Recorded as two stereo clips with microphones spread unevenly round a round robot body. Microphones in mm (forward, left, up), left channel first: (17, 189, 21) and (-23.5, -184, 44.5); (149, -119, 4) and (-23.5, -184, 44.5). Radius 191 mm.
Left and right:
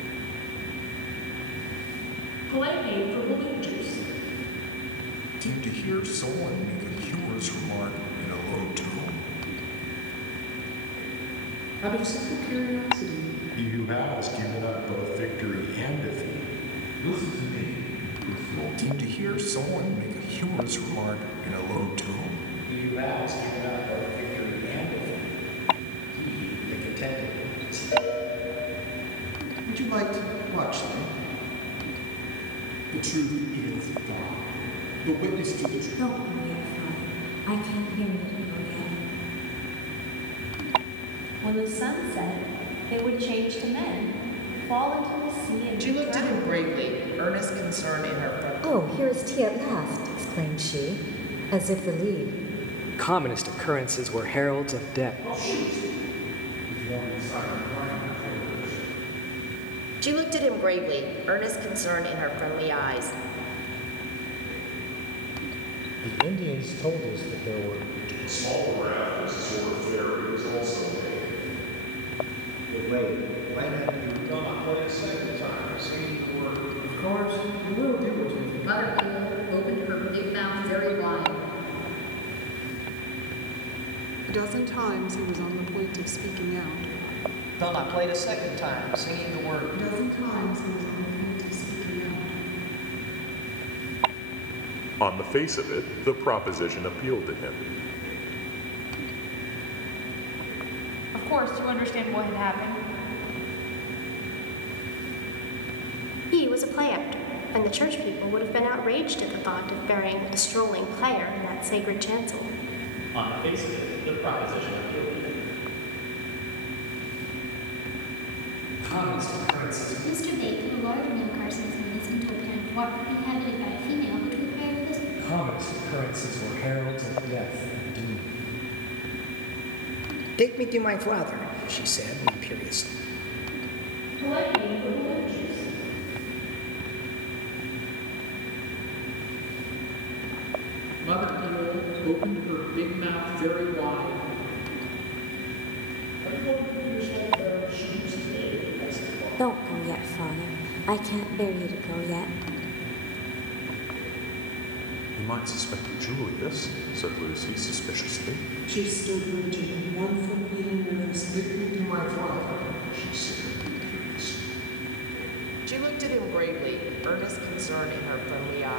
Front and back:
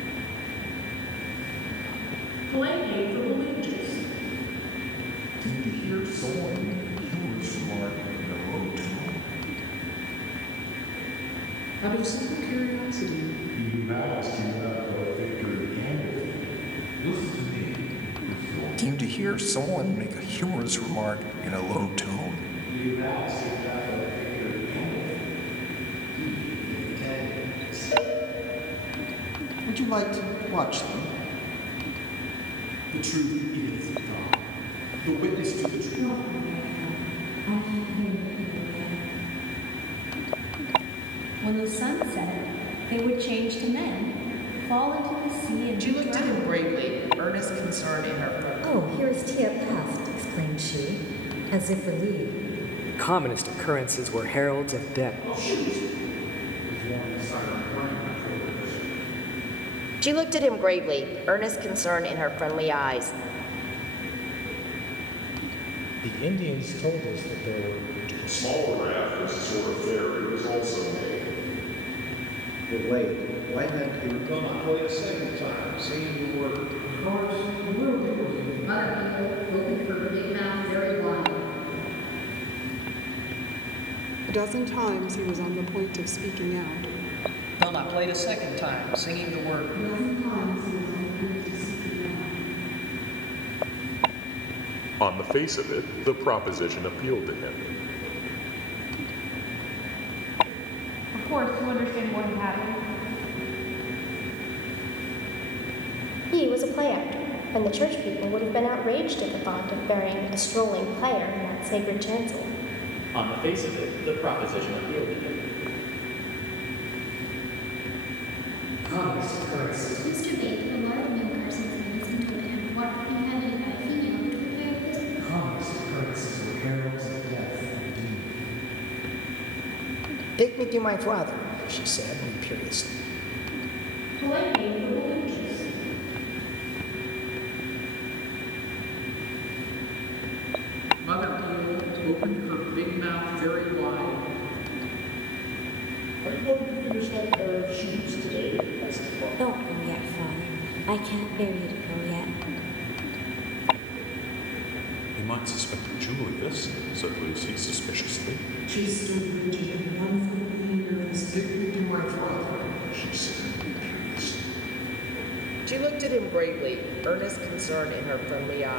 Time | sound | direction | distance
2.5 | a woman speaking | 45° left | 5 m
5.4 | a man speaking | 105° left | 2 m
11.8 | a woman speaking | 5° right | 6.5 m
13.6 | a man speaking | 140° left | 2.5 m
17.0 | a man speaking | 30° left | 5 m
18.8 | a man speaking | 60° right | 1.9 m
22.7 | a man speaking | 75° left | 6.5 m
27.9 | a cowbell | 20° left | 7 m
29.7 | a man speaking | 40° right | 3 m
32.9 | a man speaking | 165° right | 4 m
36.0 | a woman speaking | 140° left | 3.5 m
41.4 | a woman speaking | 115° right | 2 m
45.8 | a woman speaking | 160° right | 2.5 m
48.6 | a woman speaking | 175° right | 1.4 m
52.9 | a man speaking | 10° left | 0.8 m
55.2 | a man speaking | straight ahead | 9 m
60.0 | a woman speaking | 60° right | 1.4 m
66.0 | a man speaking | 10° left | 1.2 m
68.2 | a man speaking | 30° right | 9.5 m
72.7 | a man speaking | 50° right | 5.5 m
74.3 | a man speaking | 105° right | 7.5 m
76.8 | a man speaking | 145° left | 6 m
78.6 | a woman speaking | 70° left | 4.5 m
84.3 | a woman speaking | 115° right | 1.3 m
87.6 | a man speaking | 120° right | 2.5 m
89.7 | a woman speaking | 110° left | 5.5 m
95.0 | a man speaking | 15° left | 0.9 m
101.1 | a woman speaking | 110° left | 2 m
106.3 | a woman speaking | 65° left | 1.1 m
113.1 | a man speaking | 85° right | 8.5 m
118.7 | a man speaking | 125° left | 9 m
120.0 | a woman speaking | 40° left | 4 m
125.1 | a man speaking | 150° left | 1.9 m
130.4 | a man speaking | 40° left | 0.9 m
134.2 | a woman speaking | 20° right | 9.5 m
141.0 | a woman speaking | 165° right | 4 m
146.2 | a man speaking | 80° right | 9 m
149.4 | a woman speaking | 150° left | 1.1 m
155.2 | a man speaking | 10° left | 1.3 m
158.7 | a woman speaking | 175° right | 5 m
161.3 | a man speaking | 20° right | 5 m
165.7 | a woman speaking | 125° right | 1.1 m